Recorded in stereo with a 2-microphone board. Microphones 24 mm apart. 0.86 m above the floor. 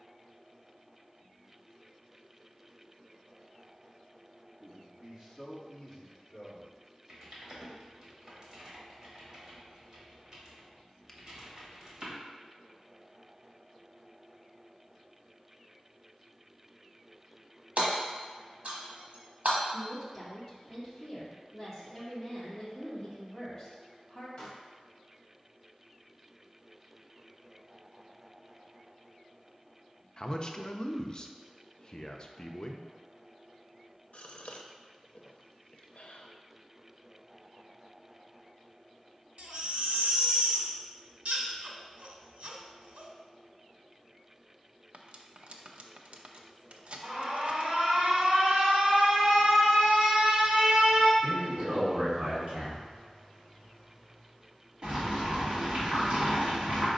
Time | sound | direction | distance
4.6 | a man speaking | 40° right (ahead or behind) | 1.4 m
7.1 | typing on a keyboard | 30° right (ahead or behind) | 1.7 m
11.1 | a finger snap | 15° left (ahead or behind) | 0.8 m
17.8 | hammering | 70° right (ahead or behind) | 1.6 m
19.7 | a woman speaking | centre (ahead or behind) | 2.0 m
24.4 | a pop | 30° left (ahead or behind) | 1.9 m
30.2 | a man speaking | 30° left (ahead or behind) | 0.5 m
34.1 | a gasp | 55° left (ahead or behind) | 0.7 m
39.4 | a baby crying | 65° right (ahead or behind) | 1.1 m
44.9 | cutlery clinking | 55° right (ahead or behind) | 0.6 m
47.0 | an alarm | 45° right (ahead or behind) | 1.0 m
51.2 | a man speaking | 45° right (ahead or behind) | 2.5 m
54.8 | boiling | 45° right (ahead or behind) | 1.9 m